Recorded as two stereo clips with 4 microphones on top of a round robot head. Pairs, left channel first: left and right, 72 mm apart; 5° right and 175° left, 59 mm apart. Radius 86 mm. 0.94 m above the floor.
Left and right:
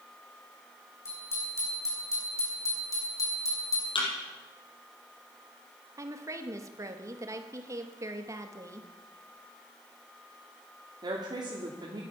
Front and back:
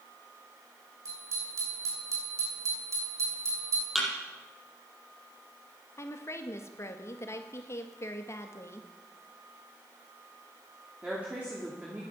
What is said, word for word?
I'm afraid, Miss Brody, that I've behaved very badly. There are traces of beneath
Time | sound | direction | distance
1.1 | a bicycle bell | 140° left | 8.5 m
4.0 | a thud | 90° left | 6 m
6.0 | a woman speaking | 45° right | 1.4 m
11.0 | a woman speaking | 115° right | 2.5 m